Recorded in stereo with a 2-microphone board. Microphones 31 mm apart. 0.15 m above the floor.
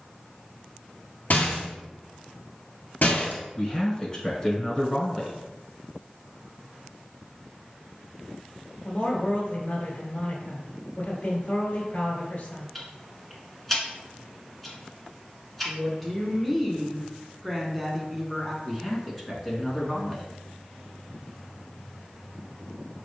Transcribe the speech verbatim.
We have expected another volley. The more worldly mother than Monica would have been thoroughly proud of her son. What do you mean, Granddaddy Beaver? We have expected another volley.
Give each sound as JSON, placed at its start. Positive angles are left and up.
{"t": 1.3, "sound": "a rattle", "side_deg": 65, "distance_m": 2.0}
{"t": 3.5, "sound": "a man speaking", "side_deg": 25, "distance_m": 1.5}
{"t": 8.8, "sound": "a man speaking", "side_deg": 55, "distance_m": 2.0}
{"t": 12.8, "sound": "ticking", "side_deg": 5, "distance_m": 1.3}
{"t": 15.7, "sound": "a woman speaking", "side_deg": 0, "distance_m": 1.1}
{"t": 18.6, "sound": "a man speaking", "side_deg": 5, "distance_m": 1.8}